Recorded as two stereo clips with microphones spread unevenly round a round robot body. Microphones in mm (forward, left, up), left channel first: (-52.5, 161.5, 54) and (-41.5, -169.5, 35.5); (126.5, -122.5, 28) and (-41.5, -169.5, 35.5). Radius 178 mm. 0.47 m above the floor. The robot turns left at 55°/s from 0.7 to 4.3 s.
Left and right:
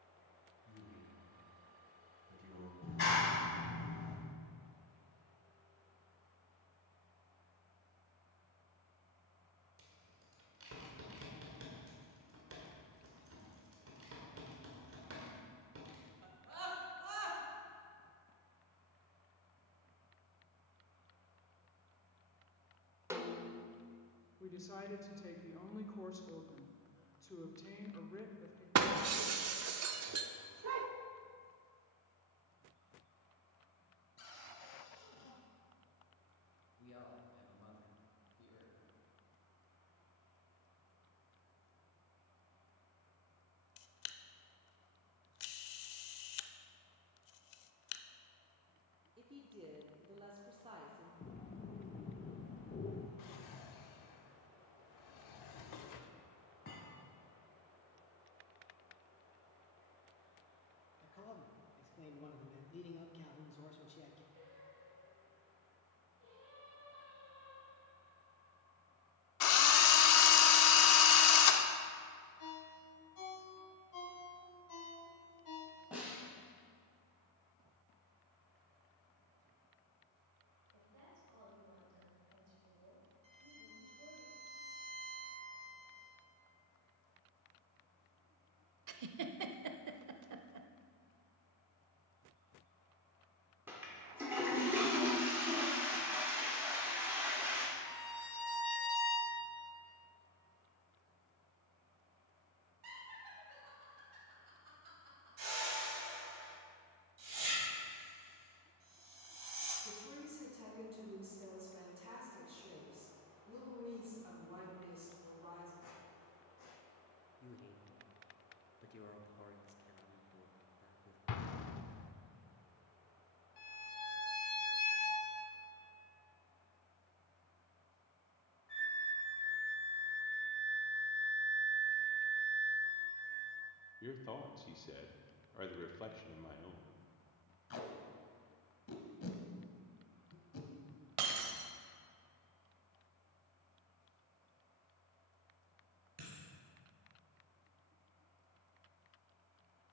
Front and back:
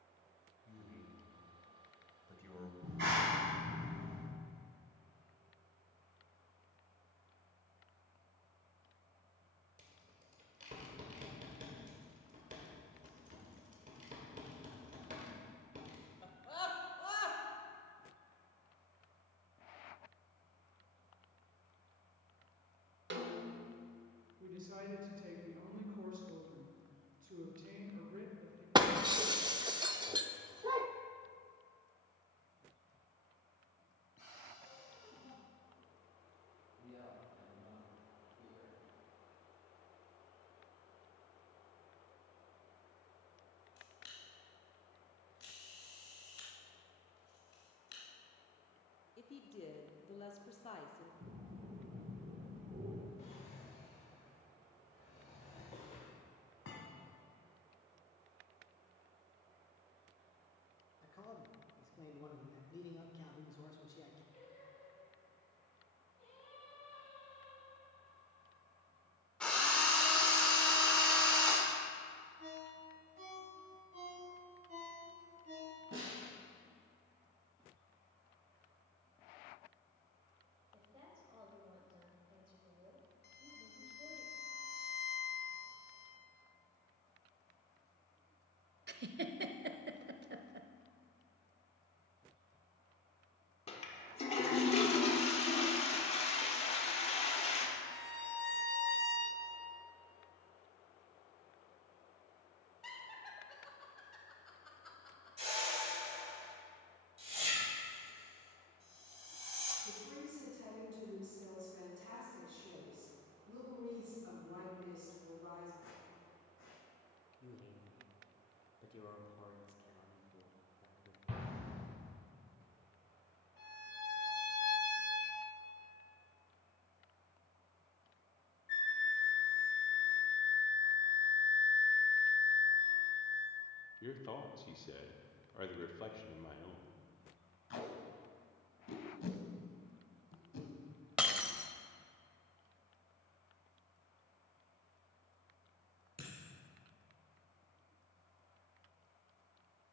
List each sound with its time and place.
0.7 s a man speaking: 35° left, 2 m; by 2.7 s 80° right, 2 m
2.8 s a clap: 155° left, 2.5 m; by 4.2 s 85° left, 2.5 m
9.8 s a rattle: 125° right, 2 m
16.2 s a scream: 45° right, 2 m
23.1 s a snare drum: 170° right, 1.0 m
24.4 s a woman speaking: 175° left, 1.3 m
28.8 s breaking glass: 100° right, 0.7 m
34.2 s a cupboard door: 85° left, 2 m
36.8 s a man speaking: 130° left, 2.5 m
43.8 s a camera shutter: 75° left, 0.6 m
49.2 s a woman speaking: 25° right, 0.9 m
51.2 s breathing: 155° left, 0.6 m
53.2 s a drawer: 70° left, 0.7 m
56.6 s a thud: 25° left, 1.6 m
61.0 s a man speaking: 40° left, 0.8 m
64.3 s singing: 35° right, 2.5 m
69.4 s a drill: 100° left, 0.9 m
72.4 s a ringtone: 130° left, 3 m
75.9 s a snare drum: 175° right, 3.5 m
80.7 s a woman speaking: 100° right, 2 m
83.2 s a violin: 15° right, 1.2 m
88.9 s a giggle: 130° right, 0.6 m
93.7 s a toilet flushing: 10° right, 1.5 m
97.8 s a violin: 175° right, 4.5 m
102.8 s laughter: 70° right, 3.5 m
105.4 s a whoosh: 110° right, 3 m
109.8 s a woman speaking: 160° right, 4 m
115.8 s footsteps: 40° left, 1.9 m; by 116.8 s 60° left, 1.6 m
117.4 s a man speaking: 50° left, 0.8 m
121.3 s an explosion: 130° left, 0.7 m
123.6 s a violin: 115° left, 3 m
128.7 s a flute: 5° left, 0.9 m
134.0 s a man speaking: 20° left, 0.7 m
137.7 s tape being pulled: 35° left, 1.0 m
141.2 s breaking glass: 80° right, 1.2 m
146.2 s a dropped coin: 105° right, 3.5 m